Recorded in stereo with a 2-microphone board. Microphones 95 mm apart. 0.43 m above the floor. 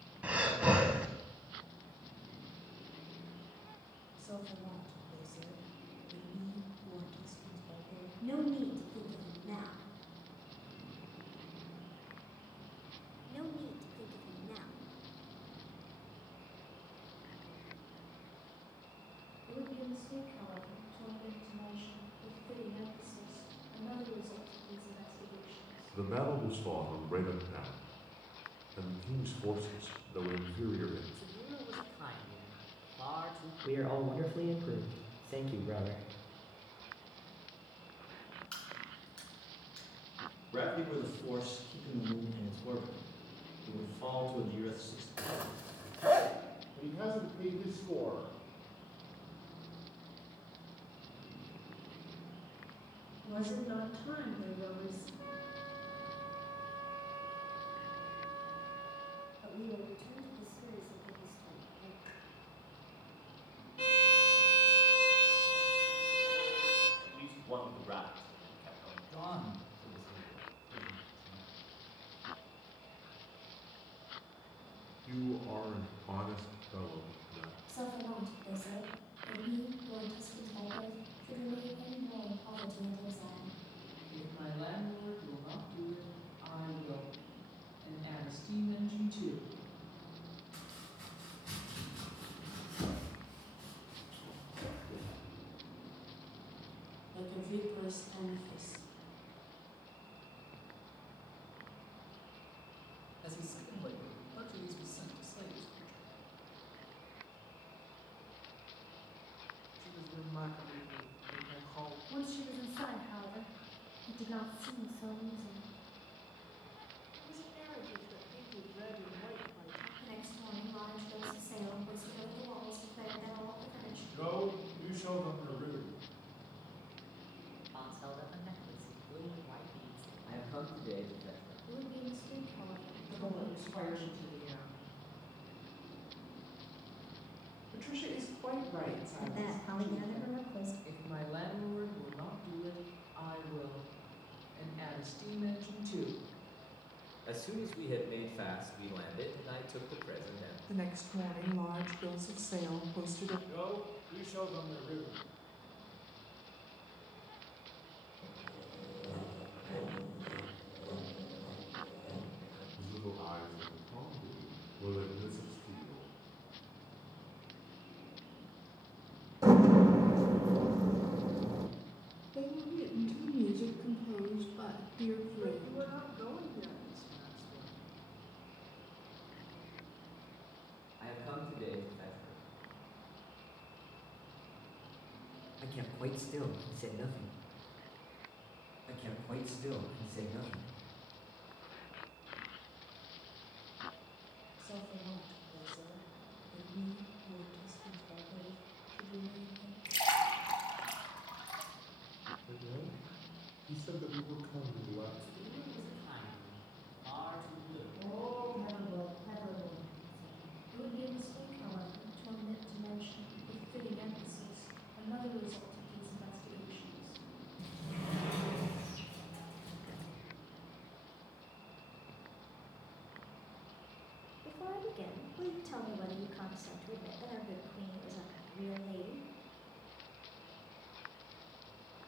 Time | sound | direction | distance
0.2 | breathing | 15° right (ahead or behind) | 0.7 m
4.2 | a woman speaking | 5° left (ahead or behind) | 1.8 m
8.2 | a woman speaking | 25° right (ahead or behind) | 4 m
13.3 | a woman speaking | 5° right (ahead or behind) | 0.8 m
19.5 | a woman speaking | 15° right (ahead or behind) | 2.5 m
25.9 | a man speaking | 25° right (ahead or behind) | 1.2 m
31.1 | a man speaking | 30° right (ahead or behind) | 1.0 m
33.6 | a man speaking | 15° right (ahead or behind) | 0.8 m
38.5 | a crack | 10° left (ahead or behind) | 3 m
40.5 | a man speaking | 30° left (ahead or behind) | 3.5 m
45.2 | a zipper | 20° right (ahead or behind) | 0.9 m
46.8 | a man speaking | centre (ahead or behind) | 1.2 m
53.2 | a woman speaking | 50° left (ahead or behind) | 4 m
55.2 | a flute | 55° left (ahead or behind) | 4 m
59.4 | a woman speaking | 60° right (ahead or behind) | 2.5 m
62.0 | a clunk | 65° left (ahead or behind) | 2 m
63.8 | a violin | 85° left | 0.7 m
67.0 | a man speaking | 20° right (ahead or behind) | 2.0 m
69.1 | a man speaking | 45° left (ahead or behind) | 1.8 m
75.1 | a man speaking | centre (ahead or behind) | 0.7 m
77.7 | a woman speaking | 40° left (ahead or behind) | 3.5 m
84.1 | a woman speaking | 55° right (ahead or behind) | 3.5 m
90.5 | chopping | 5° left (ahead or behind) | 4 m
97.1 | a woman speaking | 60° right (ahead or behind) | 2.5 m
103.2 | a man speaking | 60° left (ahead or behind) | 1.5 m
109.8 | a woman speaking | 30° left (ahead or behind) | 1.3 m
112.1 | a woman speaking | 20° left (ahead or behind) | 3 m
117.2 | a woman speaking | centre (ahead or behind) | 1.2 m
120.0 | a woman speaking | 15° right (ahead or behind) | 3.5 m
124.1 | a man speaking | 50° left (ahead or behind) | 2.5 m
127.7 | a man speaking | 20° right (ahead or behind) | 2 m
130.3 | a man speaking | 15° left (ahead or behind) | 3.5 m
131.7 | a woman speaking | 50° left (ahead or behind) | 1.6 m
133.1 | a woman speaking | 25° left (ahead or behind) | 3 m
137.7 | a woman speaking | 5° right (ahead or behind) | 1.6 m
139.2 | a woman speaking | 30° left (ahead or behind) | 1.6 m
140.8 | a woman speaking | 30° right (ahead or behind) | 1.6 m
147.3 | a man speaking | 45° left (ahead or behind) | 1.1 m
150.7 | a woman speaking | 30° right (ahead or behind) | 0.8 m
153.5 | a man speaking | 5° left (ahead or behind) | 1.6 m
158.2 | sawing | 30° left (ahead or behind) | 1.0 m
162.8 | a man speaking | 65° right (ahead or behind) | 3 m
169.4 | a door slam | 35° right (ahead or behind) | 0.6 m
172.3 | a woman speaking | 10° left (ahead or behind) | 0.8 m
175.4 | a woman speaking | 35° right (ahead or behind) | 1.1 m
181.0 | a man speaking | 20° right (ahead or behind) | 3.5 m
185.6 | a man speaking | 15° left (ahead or behind) | 1.1 m
188.9 | a man speaking | 20° right (ahead or behind) | 2.5 m
194.6 | a woman speaking | 10° right (ahead or behind) | 1.7 m
199.8 | a splash | 55° left (ahead or behind) | 0.9 m
202.5 | a man speaking | 45° right (ahead or behind) | 1.3 m
205.2 | a man speaking | 50° right (ahead or behind) | 2.5 m
208.0 | a woman speaking | 10° left (ahead or behind) | 4 m
210.7 | a woman speaking | 20° right (ahead or behind) | 2.5 m
217.6 | a sliding door | 25° left (ahead or behind) | 3.5 m
224.4 | a woman speaking | centre (ahead or behind) | 0.9 m